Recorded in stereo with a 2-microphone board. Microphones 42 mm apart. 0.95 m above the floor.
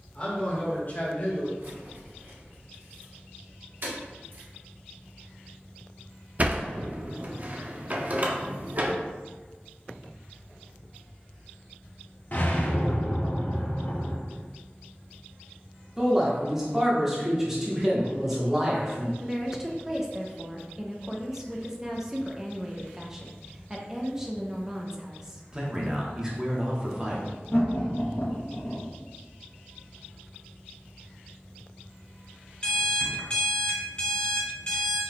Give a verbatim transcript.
I'm going to go to Chattanooga. Olaf, these barbarous creatures to him was a liar. The marriage took place, therefore, in accordance with his now superannuated fashion, at M. Schindler-Normand's house. Right now, he's squared off for fight.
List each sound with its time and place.
0.1 s a man speaking: 30° left (ahead or behind), 1.4 m; by 1.5 s 40° left (ahead or behind), 1.4 m
1.6 s keys jangling: 55° right (ahead or behind), 1.4 m
6.4 s a sliding door: 40° right (ahead or behind), 0.5 m
12.3 s a whoosh: 45° left (ahead or behind), 0.7 m
16.0 s a man speaking: 10° right (ahead or behind), 0.9 m
19.2 s a woman speaking: 10° right (ahead or behind), 0.6 m
25.5 s a man speaking: 15° right (ahead or behind), 1.0 m
27.5 s laughter: 70° left (ahead or behind), 1.0 m
32.6 s an alarm clock: 25° left (ahead or behind), 1.5 m